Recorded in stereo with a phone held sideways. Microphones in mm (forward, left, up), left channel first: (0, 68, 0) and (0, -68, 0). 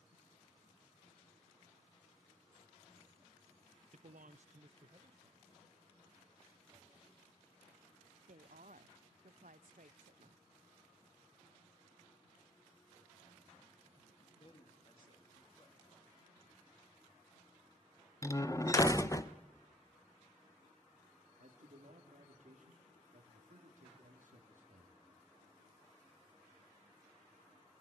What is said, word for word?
It belongs to Mister Heather. They are, replied Strateston. As to the law of gravitation, I can freely take on a simple stone.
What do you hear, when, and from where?
3.9 s a man speaking: 60° right (ahead or behind), 0.5 m; by 7.3 s 25° right (ahead or behind), 4 m
8.3 s a woman speaking: 75° right (ahead or behind), 0.7 m
14.4 s a man speaking: 35° left (ahead or behind), 2.5 m
18.2 s a door slam: 25° left (ahead or behind), 0.7 m
21.4 s a man speaking: 70° right (ahead or behind), 3 m